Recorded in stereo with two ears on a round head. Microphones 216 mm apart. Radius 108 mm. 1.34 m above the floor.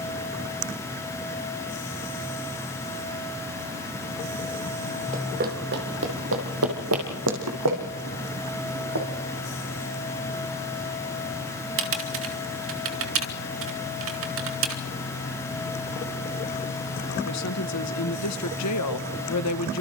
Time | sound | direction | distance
5.1 | running footsteps | 30° right (ahead or behind) | 3 m
11.8 | typing on a keyboard | 60° right (ahead or behind) | 3 m
17.2 | a woman speaking | 75° left (ahead or behind) | 1.5 m